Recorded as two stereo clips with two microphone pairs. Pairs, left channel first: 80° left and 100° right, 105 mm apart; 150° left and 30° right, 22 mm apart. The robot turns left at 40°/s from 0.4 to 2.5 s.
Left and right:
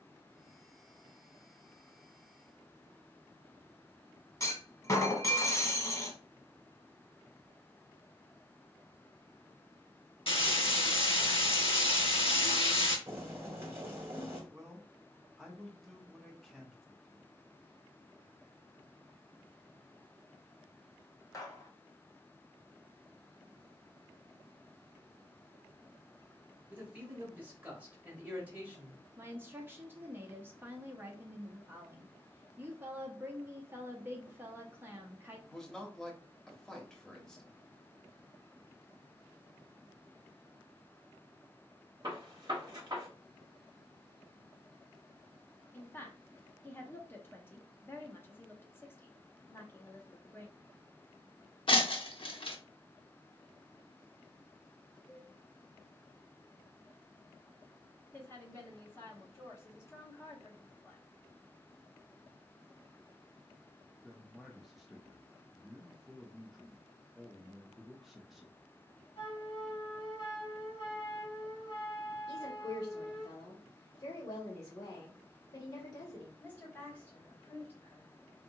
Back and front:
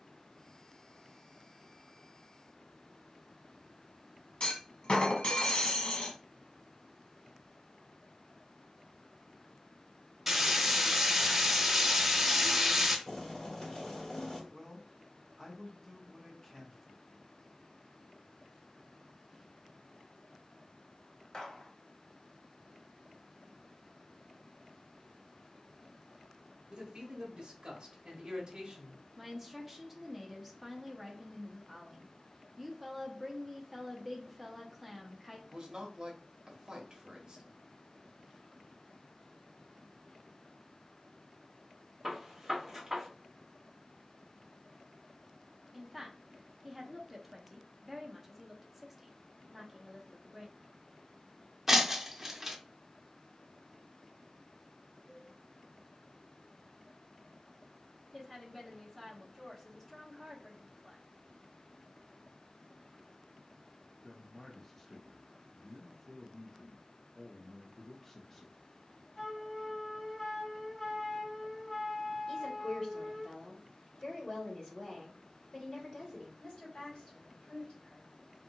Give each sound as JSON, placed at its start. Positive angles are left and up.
{"t": 4.4, "sound": "a clunk", "azimuth_deg": 135, "distance_m": 0.7}
{"t": 10.3, "sound": "frying", "azimuth_deg": 45, "distance_m": 0.7}
{"t": 13.1, "sound": "boiling", "azimuth_deg": -165, "distance_m": 1.4}
{"t": 14.5, "sound": "a man speaking", "azimuth_deg": 175, "distance_m": 0.7}
{"t": 21.3, "sound": "a gunshot", "azimuth_deg": 125, "distance_m": 0.9}
{"t": 26.7, "sound": "a man speaking", "azimuth_deg": -35, "distance_m": 1.0}
{"t": 29.2, "sound": "a woman speaking", "azimuth_deg": -115, "distance_m": 0.7}
{"t": 35.5, "sound": "a man speaking", "azimuth_deg": -5, "distance_m": 0.8}
{"t": 42.0, "sound": "a gunshot", "azimuth_deg": -110, "distance_m": 1.1}
{"t": 45.7, "sound": "a woman speaking", "azimuth_deg": 50, "distance_m": 0.6}
{"t": 51.7, "sound": "breaking glass", "azimuth_deg": 45, "distance_m": 0.5}
{"t": 55.1, "sound": "a cowbell", "azimuth_deg": 150, "distance_m": 2.0}
{"t": 58.1, "sound": "a woman speaking", "azimuth_deg": 110, "distance_m": 1.2}
{"t": 64.0, "sound": "a man speaking", "azimuth_deg": 175, "distance_m": 0.5}
{"t": 69.2, "sound": "a flute", "azimuth_deg": 90, "distance_m": 1.5}
{"t": 72.3, "sound": "a woman speaking", "azimuth_deg": 125, "distance_m": 1.5}
{"t": 76.4, "sound": "a woman speaking", "azimuth_deg": 150, "distance_m": 1.9}